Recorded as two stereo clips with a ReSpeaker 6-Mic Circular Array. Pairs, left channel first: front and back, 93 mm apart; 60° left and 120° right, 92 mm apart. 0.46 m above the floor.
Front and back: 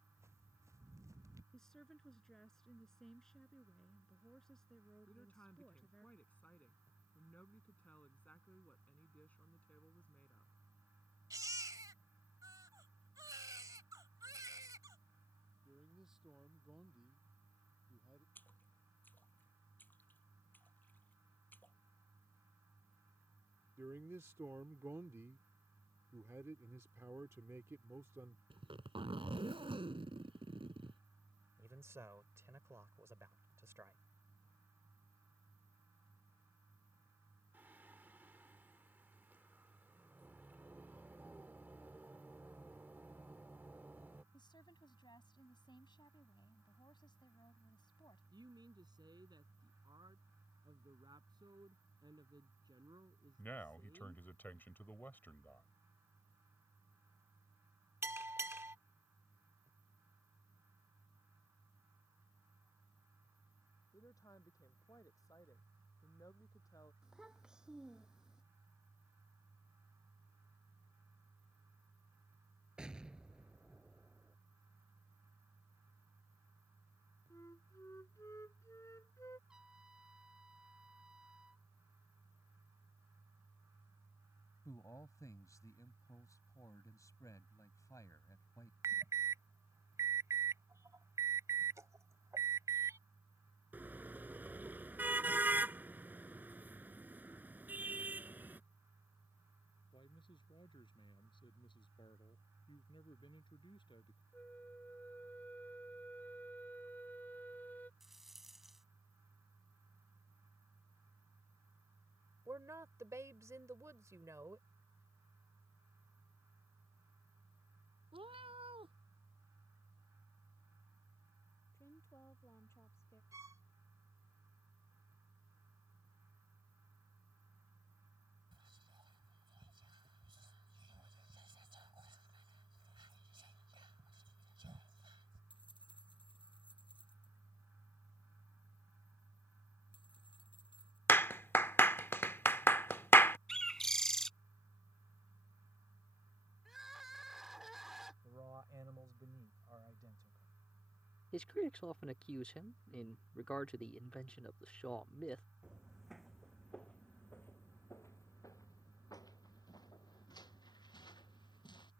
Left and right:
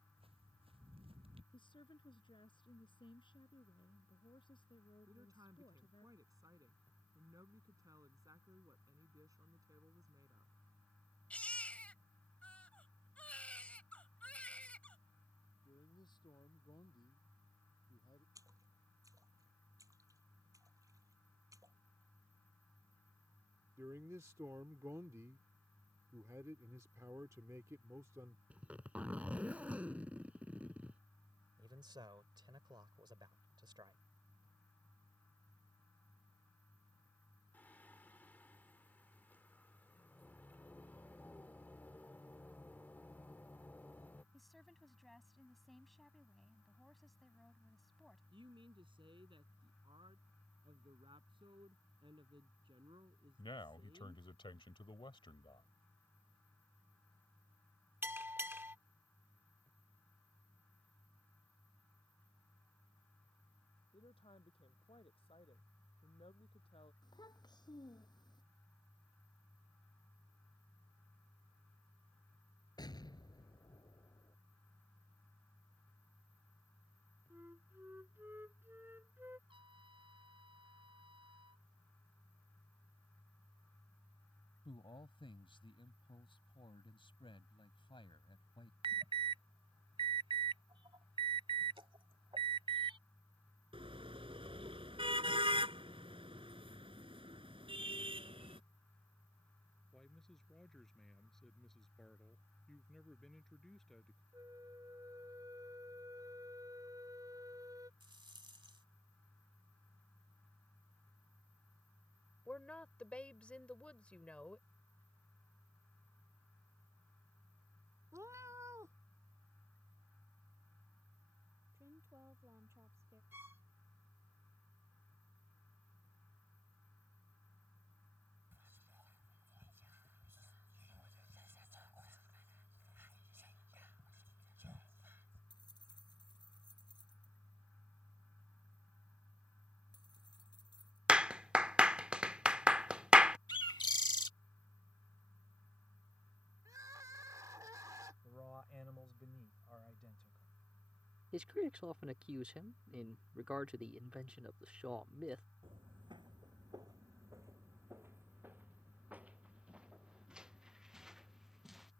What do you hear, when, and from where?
0.2 s footsteps: 120° right; by 1.4 s 125° right
1.5 s a woman speaking: 85° left
5.1 s a woman speaking: 75° right
11.3 s a baby crying: 135° left
15.7 s a man speaking: 95° left
18.4 s a splash: 70° right
23.8 s a man speaking: 145° right
28.5 s a zipper: 165° left
31.6 s a man speaking: 125° right
37.5 s singing: 120° left
44.3 s a woman speaking: 30° right
48.3 s a man speaking: 140° right
53.4 s a man speaking: 65° left
58.0 s a bell: 155° right
63.9 s a woman speaking: 50° left
67.0 s a child speaking: 100° left
72.8 s an explosion: 100° left
77.3 s a flute: 55° right
79.5 s a trumpet: 95° right
84.7 s a man speaking: 50° left
88.8 s an alarm: 125° right
93.7 s a car horn: 110° right
99.9 s a man speaking: 25° right
104.3 s a flute: 70° right
108.0 s a rattle: 90° right
112.5 s a woman speaking: 135° left
118.1 s a cat meowing: straight behind
121.7 s a woman speaking: 60° right
123.3 s a violin: 165° right
128.5 s whispering: 175° left
135.5 s keys jangling: 20° left
141.1 s a clap: 50° right
143.5 s a bird: 85° left
146.7 s crying: 95° right
148.2 s a man speaking: 140° left
151.3 s a man speaking: 60° right
155.6 s footsteps: 100° right; by 161.9 s 35° right